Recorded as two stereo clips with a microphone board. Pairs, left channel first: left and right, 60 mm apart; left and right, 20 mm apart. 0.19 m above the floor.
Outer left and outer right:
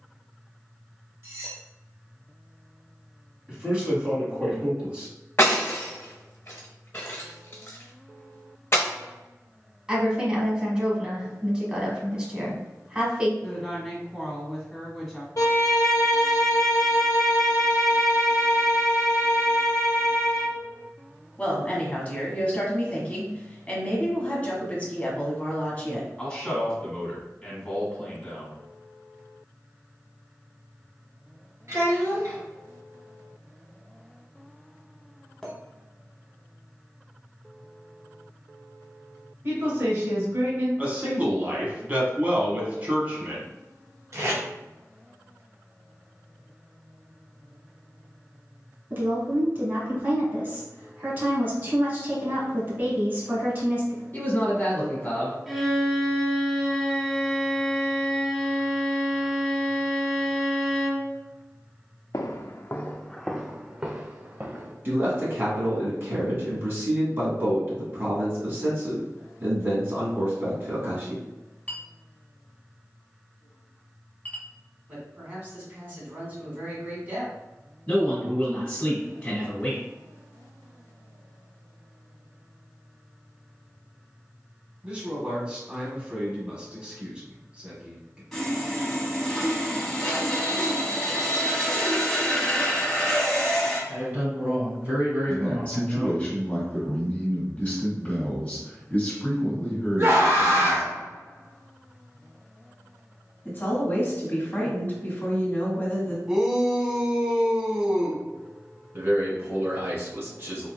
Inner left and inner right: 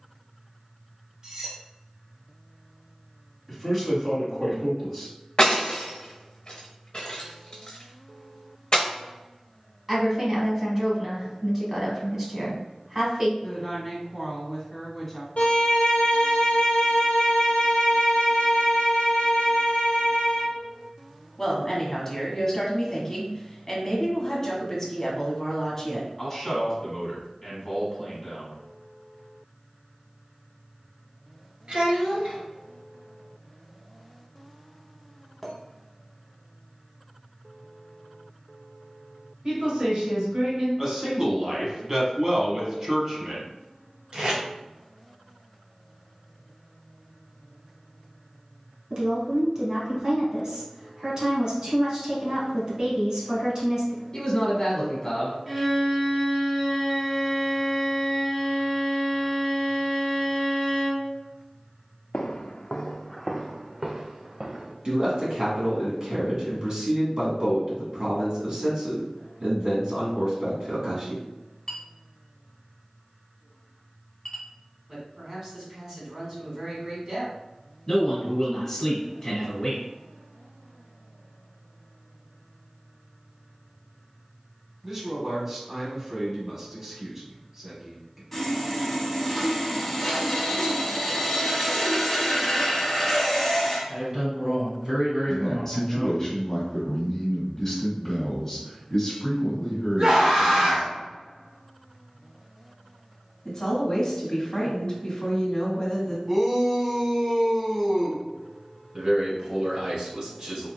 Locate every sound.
1.2 s cutlery clinking: 50° right (ahead or behind), 1.7 m
3.5 s a man speaking: 15° right (ahead or behind), 1.6 m
5.4 s breaking glass: 40° left (ahead or behind), 1.0 m
9.9 s a woman speaking: 15° right (ahead or behind), 1.1 m
13.4 s a woman speaking: centre (ahead or behind), 1.2 m
15.4 s a violin: 70° left (ahead or behind), 0.9 m
21.4 s a woman speaking: 25° left (ahead or behind), 1.2 m
26.2 s a man speaking: 10° left (ahead or behind), 1.5 m
31.7 s a child speaking: 60° right (ahead or behind), 1.8 m
35.4 s a clink: 5° left (ahead or behind), 0.8 m
39.4 s a woman speaking: 45° right (ahead or behind), 1.9 m
40.8 s a man speaking: 30° right (ahead or behind), 1.2 m
44.1 s tape being pulled: 55° right (ahead or behind), 1.7 m
48.9 s a woman speaking: 40° right (ahead or behind), 1.9 m
54.1 s a man speaking: 35° left (ahead or behind), 1.3 m
55.5 s a violin: centre (ahead or behind), 0.7 m
62.1 s footsteps: 65° left (ahead or behind), 0.6 m; by 64.8 s 35° right (ahead or behind), 1.1 m
64.8 s a man speaking: 40° right (ahead or behind), 1.5 m
71.7 s a clink: 25° left (ahead or behind), 0.7 m
74.9 s a man speaking: 35° right (ahead or behind), 1.9 m
77.9 s a man speaking: 25° left (ahead or behind), 1.4 m
84.8 s a man speaking: 20° right (ahead or behind), 1.1 m
88.3 s sawing: 10° left (ahead or behind), 1.5 m
93.9 s a man speaking: 35° right (ahead or behind), 1.8 m
95.3 s a man speaking: 25° left (ahead or behind), 1.7 m
100.0 s a scream: 50° right (ahead or behind), 1.9 m
103.5 s a woman speaking: 25° left (ahead or behind), 1.6 m
106.3 s a shout: 10° right (ahead or behind), 1.1 m
108.9 s a man speaking: 40° right (ahead or behind), 1.8 m